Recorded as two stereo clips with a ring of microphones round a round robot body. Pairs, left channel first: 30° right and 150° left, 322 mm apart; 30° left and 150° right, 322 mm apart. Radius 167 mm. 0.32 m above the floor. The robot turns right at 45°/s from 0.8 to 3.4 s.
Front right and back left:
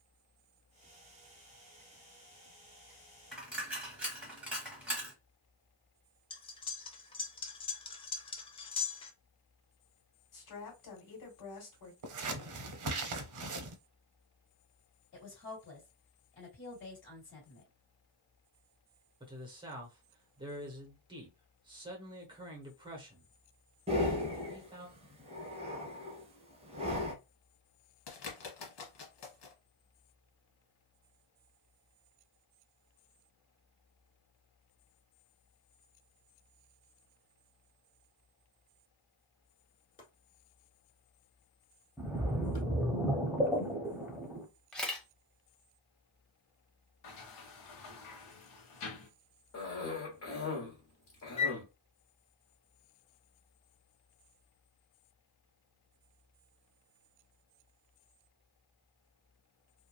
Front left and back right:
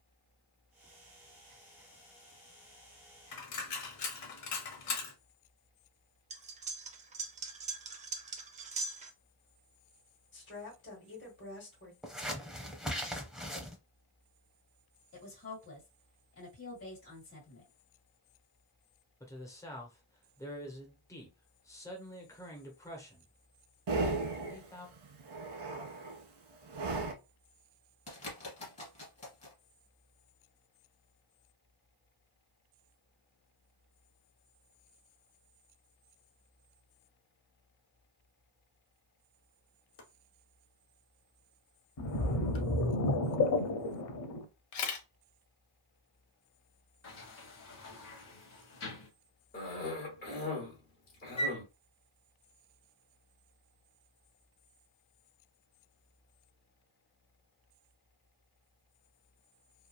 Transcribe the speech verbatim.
Strapped on either breast were... It was hopeless, an appeal based on sentiment. But to the south, there is a deep, suddenly occurring depression. three thousand...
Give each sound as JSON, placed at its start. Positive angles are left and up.
{"t": 3.3, "sound": "a dropped coin", "azimuth_deg": 60, "distance_m": 1.1}
{"t": 6.3, "sound": "cutlery clinking", "azimuth_deg": -95, "distance_m": 0.5}
{"t": 10.3, "sound": "a woman speaking", "azimuth_deg": -20, "distance_m": 1.7}
{"t": 12.0, "sound": "scissors", "azimuth_deg": 120, "distance_m": 0.8}
{"t": 15.1, "sound": "a woman speaking", "azimuth_deg": 5, "distance_m": 1.8}
{"t": 19.2, "sound": "a man speaking", "azimuth_deg": 95, "distance_m": 1.0}
{"t": 23.9, "sound": "breathing", "azimuth_deg": -140, "distance_m": 0.8}
{"t": 28.1, "sound": "a bird", "azimuth_deg": -40, "distance_m": 1.3}
{"t": 40.0, "sound": "chopping", "azimuth_deg": 40, "distance_m": 1.2}
{"t": 42.0, "sound": "a splash", "azimuth_deg": 65, "distance_m": 0.6}
{"t": 44.7, "sound": "a camera shutter", "azimuth_deg": 55, "distance_m": 0.8}
{"t": 47.0, "sound": "a sliding door", "azimuth_deg": -20, "distance_m": 1.1}
{"t": 49.5, "sound": "a cough", "azimuth_deg": -20, "distance_m": 1.7}
{"t": 51.4, "sound": "a flute", "azimuth_deg": -5, "distance_m": 0.6}